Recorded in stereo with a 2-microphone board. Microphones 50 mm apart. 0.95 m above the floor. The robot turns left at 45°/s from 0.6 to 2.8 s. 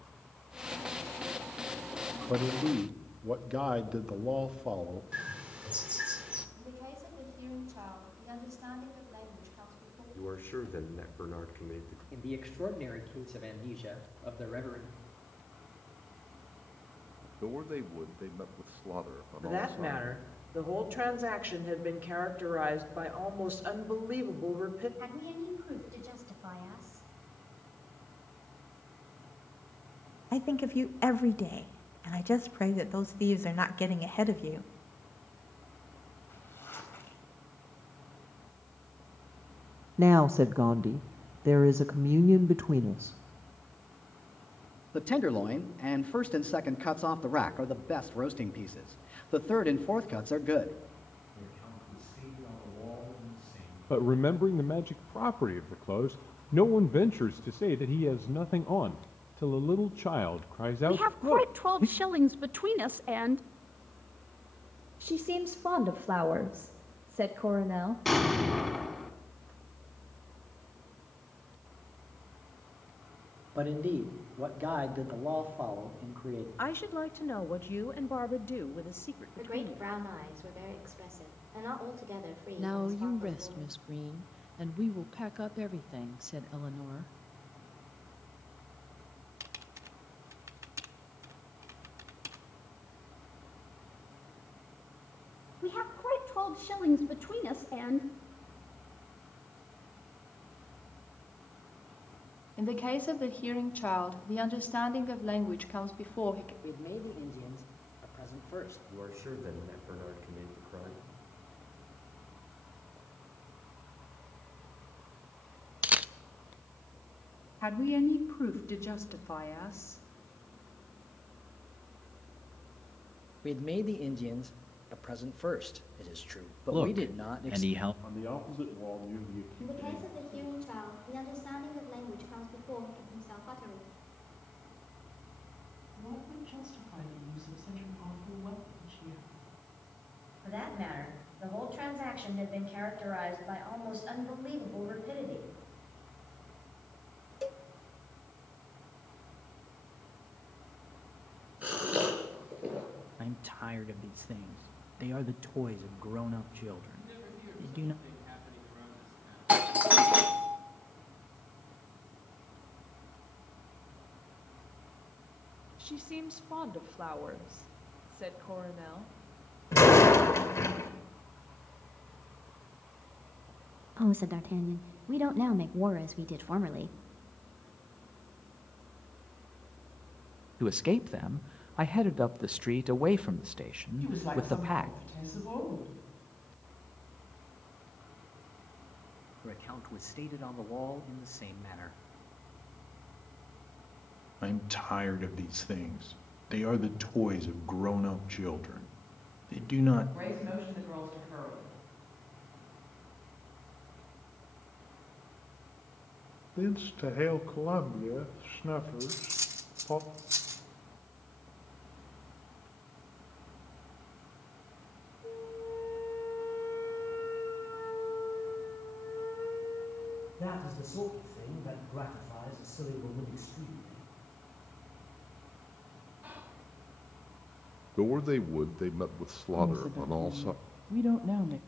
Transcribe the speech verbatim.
But indeed, what guide did the law follow? In the case of the hearing child, the understanding of language comes before. You are sure then that Bernard committed the... In the extraordinary case of amnesia of the Reverend... Go where they would, they met with slaughter. For that matter, the whole transaction had been characterized by almost unbelievable rapidity. Had we any proof to justify us? I think of you every day, and I just pray that those thieves are not getting ahead of you. Now, said Gandhi, there is a communion between us. The tenderloin and first and second cuts off the rack are the best roasting pieces. The third and fourth cuts are good. But remembering the magic property of the clothes, no one ventures to say that he has nothing on, till a little child cries out, "We have quite twelve shillings between us, and..." "She seems fond of flowers," said Coronel. But indeed, what guide did the law follow in creating? I should like to know what you and Barbara do with a secret between you. Her great brown eyes were very expressive, and not altogether free. "Now you rest, Miss Green, and we will pack up everything," said Eleanor. "We have quite twelve shillings between us, and..." In the case of the hearing child, the understanding of language comes before he can... We've made the Indians a present first. You are sure then that Bernard committed the crime? Had we any proof to justify us? We'd made the Indians a present first, it is true, but Look, we did not... Any help? On the opposite wall near the acute... In the case of the hearing child, the understanding of language comes before he can himself utter it. What would justify the use of such an awful weapon, Chia? For that matter, the whole transaction had been characterized by almost unbelievable rapidity. I'm tired of these things. They are the toys of grown-up children. You never hear of they do not thing happening around this town. She seems fond of flowers, said Coronel. Oh, said D'Artagnan, we don't now make war as we did formerly. To escape them, I headed up the street away from the station like with the pack. Her account was stated on the wall in the same manner. I'm tired of these things. They are the toys of grown-up children. They do not... Grace motioned the girls to hurry. Thence to hail Columbia, snuffers, pop... That is the sort of thing that gratifies a silly woman extremely. Go where they would, they met with slaughter on all sides. We don't now make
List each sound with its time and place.
2.3 s a man speaking: 40° right (ahead or behind), 1.7 m; by 5.0 s 20° right (ahead or behind), 1.7 m
5.1 s a bird: 25° right (ahead or behind), 1.7 m
6.6 s a woman speaking: 75° right (ahead or behind), 5.5 m
10.1 s a man speaking: 50° left (ahead or behind), 2.5 m
12.1 s a man speaking: 10° left (ahead or behind), 2.5 m
17.4 s a man speaking: 40° right (ahead or behind), 1.1 m
19.4 s a woman speaking: 45° right (ahead or behind), 3 m
25.0 s a woman speaking: 85° right, 5.5 m
30.3 s a woman speaking: 55° left (ahead or behind), 1.1 m
36.3 s a zipper: 50° left (ahead or behind), 4.5 m
40.0 s a woman speaking: 55° right (ahead or behind), 0.5 m
44.9 s a man speaking: 25° left (ahead or behind), 1.2 m
51.4 s a man speaking: 20° left (ahead or behind), 6 m
53.9 s a man speaking: 60° left (ahead or behind), 0.5 m
60.9 s a woman speaking: 40° right (ahead or behind), 0.5 m
65.0 s a woman speaking: 45° right (ahead or behind), 1.1 m
68.0 s an explosion: centre (ahead or behind), 2.5 m
73.5 s a man speaking: 40° right (ahead or behind), 2.5 m
76.6 s a woman speaking: 55° left (ahead or behind), 1.2 m
79.4 s a woman speaking: 60° right (ahead or behind), 3.5 m
82.6 s a woman speaking: 15° right (ahead or behind), 0.7 m
89.4 s typing on a keyboard: 80° right, 0.9 m
95.6 s a woman speaking: 50° left (ahead or behind), 1.3 m
102.6 s a woman speaking: 35° left (ahead or behind), 1.8 m
106.6 s a man speaking: 75° left (ahead or behind), 2 m
108.9 s a man speaking: 80° right, 4.5 m
115.8 s a camera shutter: 30° right (ahead or behind), 0.5 m
117.6 s a woman speaking: 70° left (ahead or behind), 2 m
123.4 s a man speaking: 5° left (ahead or behind), 1.2 m
126.7 s a man speaking: 25° right (ahead or behind), 0.7 m
128.0 s a man speaking: 30° left (ahead or behind), 2 m
129.6 s a woman speaking: 20° left (ahead or behind), 3.5 m
136.0 s a woman speaking: 15° right (ahead or behind), 7 m
140.4 s a woman speaking: 25° right (ahead or behind), 7 m
147.4 s a cowbell: 10° right (ahead or behind), 1.0 m
151.6 s a gasp: 30° right (ahead or behind), 8 m
153.2 s a man speaking: 40° right (ahead or behind), 0.8 m
156.9 s a man speaking: 75° right (ahead or behind), 7.5 m
159.5 s a doorbell: 30° right (ahead or behind), 1.5 m
165.8 s a woman speaking: 20° right (ahead or behind), 1.5 m
169.7 s a door slam: 90° left, 2.5 m
174.0 s a woman speaking: 45° right (ahead or behind), 1.0 m
180.6 s a man speaking: 20° right (ahead or behind), 0.6 m
184.0 s a woman speaking: 35° left (ahead or behind), 7 m
189.4 s a man speaking: 65° left (ahead or behind), 1.3 m
194.4 s a man speaking: 20° left (ahead or behind), 1.5 m
200.1 s a woman speaking: 45° right (ahead or behind), 6 m
206.6 s a man speaking: 40° left (ahead or behind), 1.5 m
209.0 s cutlery clinking: 70° right (ahead or behind), 1.2 m
215.2 s a flute: 85° left, 3.5 m
220.4 s a man speaking: 75° left (ahead or behind), 4.5 m
226.2 s whispering: 35° right (ahead or behind), 1.8 m
228.0 s a man speaking: 10° right (ahead or behind), 0.7 m
229.5 s a woman speaking: 35° right (ahead or behind), 1.0 m